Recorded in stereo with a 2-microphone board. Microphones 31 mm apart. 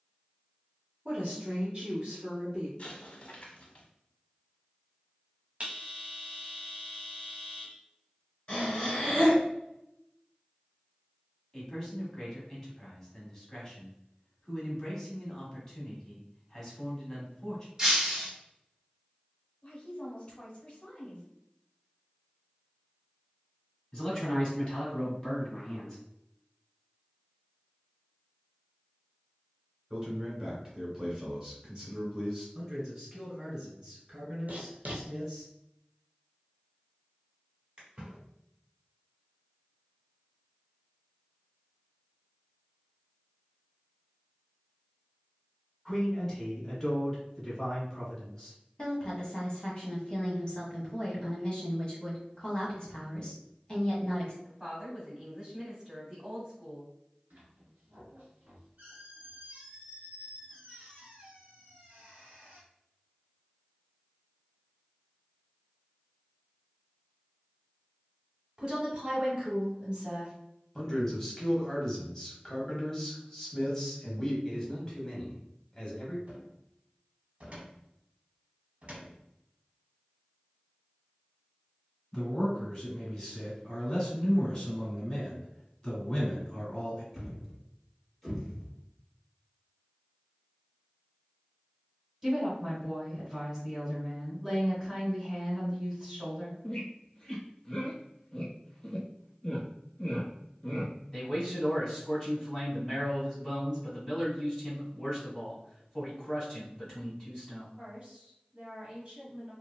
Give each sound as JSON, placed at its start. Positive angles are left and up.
{"t": 1.1, "sound": "a woman speaking", "side_deg": -35, "distance_m": 1.2}
{"t": 2.8, "sound": "an explosion", "side_deg": 40, "distance_m": 0.7}
{"t": 5.6, "sound": "a bell", "side_deg": -40, "distance_m": 0.7}
{"t": 8.5, "sound": "breathing", "side_deg": 35, "distance_m": 1.8}
{"t": 11.5, "sound": "a man speaking", "side_deg": 20, "distance_m": 1.2}
{"t": 17.8, "sound": "breaking glass", "side_deg": -15, "distance_m": 0.9}
{"t": 19.6, "sound": "a woman speaking", "side_deg": 35, "distance_m": 1.2}
{"t": 23.9, "sound": "a man speaking", "side_deg": 25, "distance_m": 1.6}
{"t": 29.9, "sound": "a man speaking", "side_deg": -25, "distance_m": 1.4}
{"t": 32.5, "sound": "a man speaking", "side_deg": -10, "distance_m": 1.8}
{"t": 34.5, "sound": "writing", "side_deg": -60, "distance_m": 1.0}
{"t": 37.8, "sound": "a splash", "side_deg": -30, "distance_m": 1.2}
{"t": 45.9, "sound": "a man speaking", "side_deg": 10, "distance_m": 0.9}
{"t": 48.8, "sound": "a woman speaking", "side_deg": 30, "distance_m": 1.3}
{"t": 54.4, "sound": "a woman speaking", "side_deg": -30, "distance_m": 1.8}
{"t": 57.3, "sound": "a squeak", "side_deg": -60, "distance_m": 1.3}
{"t": 68.6, "sound": "a woman speaking", "side_deg": -35, "distance_m": 1.3}
{"t": 70.8, "sound": "a man speaking", "side_deg": 20, "distance_m": 1.0}
{"t": 74.4, "sound": "a man speaking", "side_deg": 25, "distance_m": 1.1}
{"t": 76.3, "sound": "a cupboard door", "side_deg": -45, "distance_m": 1.1}
{"t": 82.1, "sound": "a man speaking", "side_deg": 25, "distance_m": 1.7}
{"t": 87.1, "sound": "a thud", "side_deg": 0, "distance_m": 1.1}
{"t": 92.2, "sound": "a woman speaking", "side_deg": -15, "distance_m": 1.7}
{"t": 96.6, "sound": "a squeak", "side_deg": 20, "distance_m": 0.7}
{"t": 101.1, "sound": "a man speaking", "side_deg": 15, "distance_m": 1.8}
{"t": 107.8, "sound": "a woman speaking", "side_deg": -35, "distance_m": 1.1}